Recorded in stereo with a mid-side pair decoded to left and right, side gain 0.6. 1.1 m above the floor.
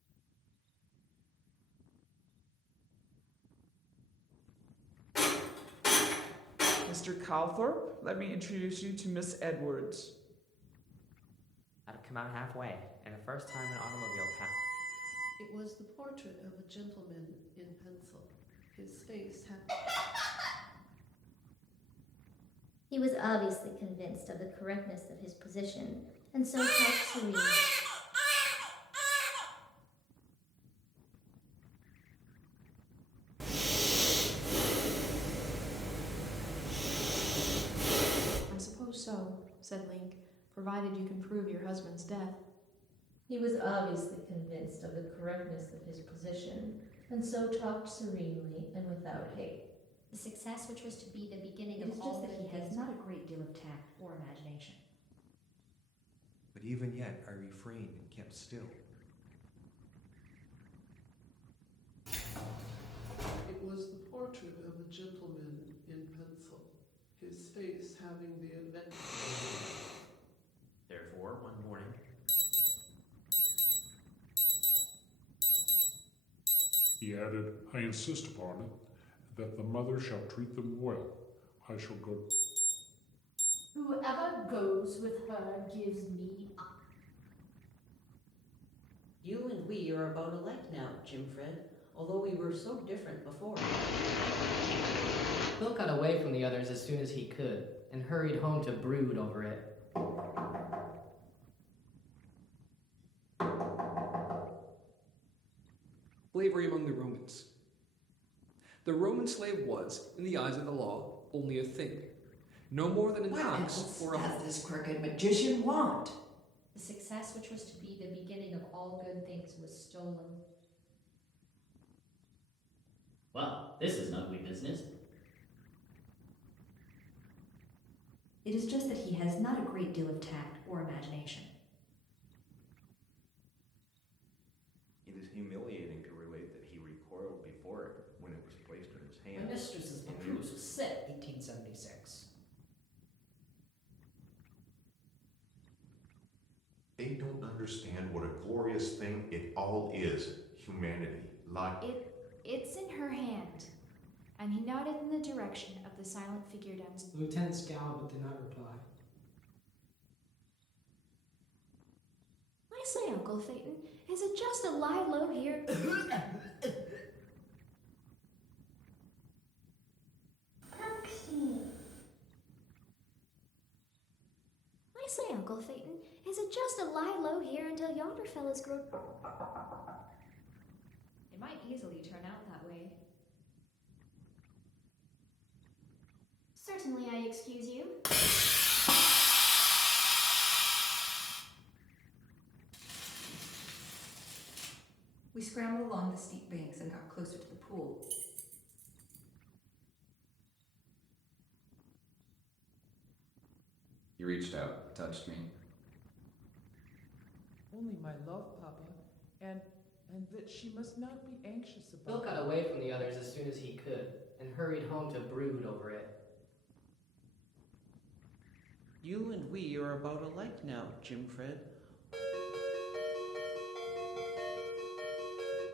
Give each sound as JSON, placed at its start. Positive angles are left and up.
{"t": 5.2, "sound": "a rattle", "azimuth_deg": 35, "distance_m": 1.8}
{"t": 6.9, "sound": "a woman speaking", "azimuth_deg": -25, "distance_m": 0.5}
{"t": 11.9, "sound": "a man speaking", "azimuth_deg": 10, "distance_m": 0.6}
{"t": 13.5, "sound": "a violin", "azimuth_deg": 5, "distance_m": 1.9}
{"t": 15.4, "sound": "a woman speaking", "azimuth_deg": 0, "distance_m": 0.8}
{"t": 19.7, "sound": "laughter", "azimuth_deg": 0, "distance_m": 0.7}
{"t": 22.9, "sound": "a woman speaking", "azimuth_deg": 30, "distance_m": 0.9}
{"t": 26.6, "sound": "a baby crying", "azimuth_deg": -25, "distance_m": 0.7}
{"t": 33.4, "sound": "breathing", "azimuth_deg": -15, "distance_m": 0.7}
{"t": 38.5, "sound": "a woman speaking", "azimuth_deg": -20, "distance_m": 0.8}
{"t": 43.3, "sound": "a woman speaking", "azimuth_deg": -25, "distance_m": 1.5}
{"t": 50.1, "sound": "a woman speaking", "azimuth_deg": 10, "distance_m": 1.1}
{"t": 51.8, "sound": "a woman speaking", "azimuth_deg": -20, "distance_m": 0.6}
{"t": 56.5, "sound": "a man speaking", "azimuth_deg": 10, "distance_m": 0.7}
{"t": 62.1, "sound": "keys jangling", "azimuth_deg": -20, "distance_m": 1.9}
{"t": 63.5, "sound": "a woman speaking", "azimuth_deg": 55, "distance_m": 1.2}
{"t": 68.9, "sound": "snoring", "azimuth_deg": 25, "distance_m": 0.7}
{"t": 70.9, "sound": "a man speaking", "azimuth_deg": 55, "distance_m": 0.8}
{"t": 72.3, "sound": "an alarm", "azimuth_deg": 30, "distance_m": 0.8}
{"t": 77.0, "sound": "a man speaking", "azimuth_deg": 40, "distance_m": 0.6}
{"t": 82.3, "sound": "an alarm", "azimuth_deg": -20, "distance_m": 1.8}
{"t": 83.8, "sound": "a woman speaking", "azimuth_deg": 0, "distance_m": 1.3}
{"t": 89.2, "sound": "a woman speaking", "azimuth_deg": 45, "distance_m": 1.5}
{"t": 93.6, "sound": "boiling", "azimuth_deg": 65, "distance_m": 0.8}
{"t": 95.6, "sound": "a man speaking", "azimuth_deg": 20, "distance_m": 0.9}
{"t": 100.0, "sound": "knocking", "azimuth_deg": 0, "distance_m": 1.5}
{"t": 106.3, "sound": "a man speaking", "azimuth_deg": -50, "distance_m": 0.5}
{"t": 113.3, "sound": "a woman speaking", "azimuth_deg": 0, "distance_m": 1.6}
{"t": 116.8, "sound": "a woman speaking", "azimuth_deg": -10, "distance_m": 1.0}
{"t": 123.3, "sound": "a man speaking", "azimuth_deg": -15, "distance_m": 1.5}
{"t": 128.4, "sound": "a woman speaking", "azimuth_deg": 40, "distance_m": 1.3}
{"t": 135.1, "sound": "a man speaking", "azimuth_deg": -5, "distance_m": 0.9}
{"t": 139.3, "sound": "a man speaking", "azimuth_deg": 45, "distance_m": 1.1}
{"t": 141.1, "sound": "a man speaking", "azimuth_deg": -30, "distance_m": 1.1}
{"t": 147.0, "sound": "a man speaking", "azimuth_deg": -25, "distance_m": 1.1}
{"t": 151.8, "sound": "a woman speaking", "azimuth_deg": -15, "distance_m": 0.8}
{"t": 157.1, "sound": "a man speaking", "azimuth_deg": 5, "distance_m": 1.5}
{"t": 162.7, "sound": "a woman speaking", "azimuth_deg": -55, "distance_m": 0.6}
{"t": 165.7, "sound": "a cough", "azimuth_deg": 15, "distance_m": 1.3}
{"t": 170.6, "sound": "a child speaking", "azimuth_deg": -45, "distance_m": 1.1}
{"t": 174.9, "sound": "a woman speaking", "azimuth_deg": 35, "distance_m": 0.5}
{"t": 178.9, "sound": "knocking", "azimuth_deg": 15, "distance_m": 1.7}
{"t": 181.3, "sound": "a woman speaking", "azimuth_deg": 55, "distance_m": 0.9}
{"t": 186.6, "sound": "a woman speaking", "azimuth_deg": 25, "distance_m": 1.4}
{"t": 188.1, "sound": "a hiss", "azimuth_deg": 30, "distance_m": 0.6}
{"t": 192.7, "sound": "crumpling", "azimuth_deg": 15, "distance_m": 1.4}
{"t": 195.3, "sound": "a woman speaking", "azimuth_deg": 15, "distance_m": 1.6}
{"t": 198.0, "sound": "keys jangling", "azimuth_deg": -60, "distance_m": 0.5}
{"t": 204.2, "sound": "a man speaking", "azimuth_deg": -35, "distance_m": 0.6}
{"t": 207.7, "sound": "a woman speaking", "azimuth_deg": 25, "distance_m": 0.6}
{"t": 212.1, "sound": "a man speaking", "azimuth_deg": 40, "distance_m": 1.6}
{"t": 219.0, "sound": "a woman speaking", "azimuth_deg": -45, "distance_m": 0.5}
{"t": 222.1, "sound": "a ringtone", "azimuth_deg": -5, "distance_m": 1.7}